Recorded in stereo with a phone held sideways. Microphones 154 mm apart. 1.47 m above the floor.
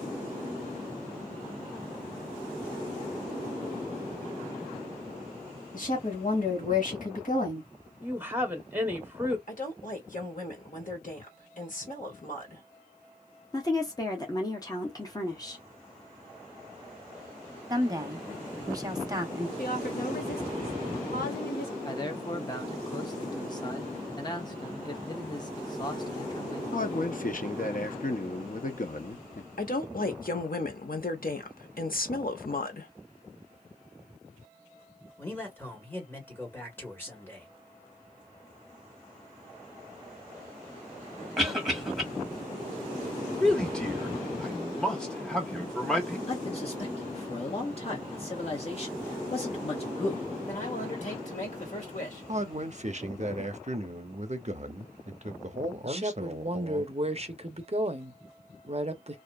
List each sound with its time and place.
5.7 s a woman speaking: 60° left (ahead or behind), 1.2 m
8.0 s a woman speaking: 15° right (ahead or behind), 0.8 m
9.5 s a woman speaking: 60° left (ahead or behind), 1.5 m
13.5 s a woman speaking: 25° left (ahead or behind), 0.8 m
17.7 s a woman speaking: 25° right (ahead or behind), 0.6 m
19.6 s a woman speaking: 75° left (ahead or behind), 1.2 m
21.8 s a man speaking: 25° left (ahead or behind), 0.8 m
26.7 s a man speaking: 60° left (ahead or behind), 0.6 m
29.6 s a woman speaking: 70° left (ahead or behind), 0.8 m
35.2 s a man speaking: 15° left (ahead or behind), 1.5 m
41.4 s a cough: centre (ahead or behind), 1.5 m
43.4 s a man speaking: 5° left (ahead or behind), 1.0 m
46.3 s a man speaking: 40° left (ahead or behind), 1.5 m
50.5 s a man speaking: 50° left (ahead or behind), 1.9 m
52.3 s a man speaking: 50° right (ahead or behind), 0.6 m
55.8 s a woman speaking: 45° right (ahead or behind), 0.5 m